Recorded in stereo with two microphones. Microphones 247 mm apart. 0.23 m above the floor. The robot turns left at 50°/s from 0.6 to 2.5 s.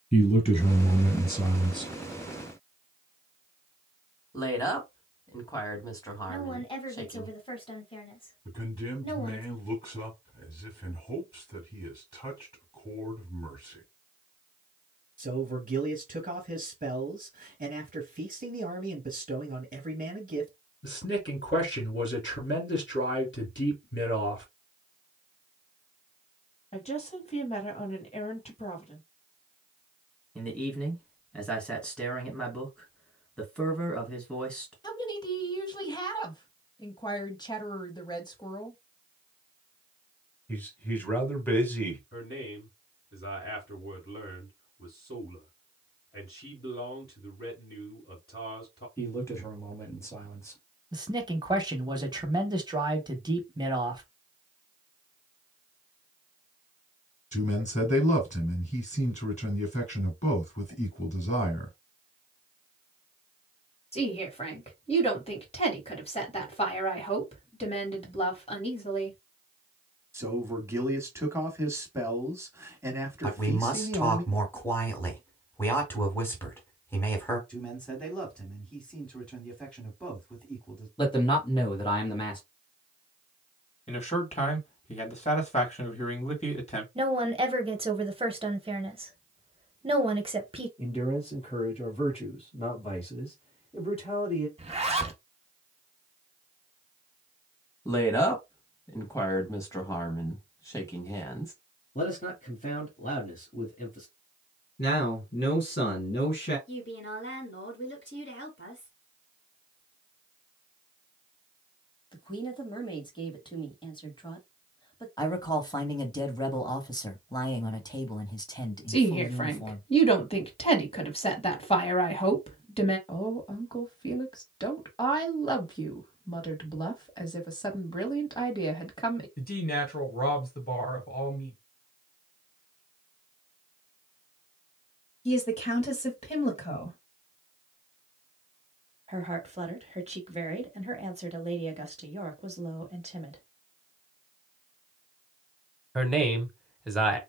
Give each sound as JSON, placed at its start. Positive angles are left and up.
{"t": 0.1, "sound": "a man speaking", "azimuth_deg": 35, "distance_m": 1.9}
{"t": 4.3, "sound": "a woman speaking", "side_deg": 15, "distance_m": 1.6}
{"t": 6.3, "sound": "a woman speaking", "side_deg": 20, "distance_m": 1.6}
{"t": 8.4, "sound": "a man speaking", "side_deg": 15, "distance_m": 2.0}
{"t": 15.2, "sound": "a man speaking", "side_deg": -35, "distance_m": 1.3}
{"t": 20.8, "sound": "a man speaking", "side_deg": 50, "distance_m": 2.0}
{"t": 26.7, "sound": "a woman speaking", "side_deg": 25, "distance_m": 1.1}
{"t": 30.4, "sound": "a man speaking", "side_deg": 5, "distance_m": 2.0}
{"t": 34.8, "sound": "a woman speaking", "side_deg": 15, "distance_m": 1.0}
{"t": 40.5, "sound": "a man speaking", "side_deg": 10, "distance_m": 1.4}
{"t": 42.1, "sound": "a man speaking", "side_deg": 40, "distance_m": 2.0}
{"t": 49.0, "sound": "a man speaking", "side_deg": 10, "distance_m": 1.5}
{"t": 50.9, "sound": "a man speaking", "side_deg": -15, "distance_m": 1.0}
{"t": 57.3, "sound": "a man speaking", "side_deg": 30, "distance_m": 2.5}
{"t": 63.9, "sound": "a woman speaking", "side_deg": 25, "distance_m": 1.6}
{"t": 70.1, "sound": "a man speaking", "side_deg": -10, "distance_m": 1.2}
{"t": 73.2, "sound": "a man speaking", "side_deg": 10, "distance_m": 1.7}
{"t": 77.5, "sound": "a man speaking", "side_deg": 5, "distance_m": 1.6}
{"t": 81.0, "sound": "a man speaking", "side_deg": 20, "distance_m": 1.4}
{"t": 83.9, "sound": "a man speaking", "side_deg": 25, "distance_m": 1.6}
{"t": 87.0, "sound": "a woman speaking", "side_deg": -20, "distance_m": 1.0}
{"t": 90.8, "sound": "a man speaking", "side_deg": 25, "distance_m": 1.8}
{"t": 94.6, "sound": "a zipper", "side_deg": -25, "distance_m": 0.8}
{"t": 97.8, "sound": "a woman speaking", "side_deg": 10, "distance_m": 1.0}
{"t": 102.0, "sound": "a man speaking", "side_deg": 30, "distance_m": 1.4}
{"t": 104.8, "sound": "a man speaking", "side_deg": 40, "distance_m": 2.0}
{"t": 106.7, "sound": "a woman speaking", "side_deg": 50, "distance_m": 1.8}
{"t": 112.1, "sound": "a woman speaking", "side_deg": 20, "distance_m": 1.3}
{"t": 115.2, "sound": "a man speaking", "side_deg": 15, "distance_m": 0.9}
{"t": 118.9, "sound": "a woman speaking", "side_deg": 25, "distance_m": 1.1}
{"t": 123.1, "sound": "a woman speaking", "side_deg": 15, "distance_m": 1.1}
{"t": 129.4, "sound": "a woman speaking", "side_deg": 40, "distance_m": 1.8}
{"t": 135.2, "sound": "a woman speaking", "side_deg": 25, "distance_m": 1.7}
{"t": 139.1, "sound": "a woman speaking", "side_deg": -25, "distance_m": 1.1}
{"t": 145.9, "sound": "a man speaking", "side_deg": 0, "distance_m": 1.1}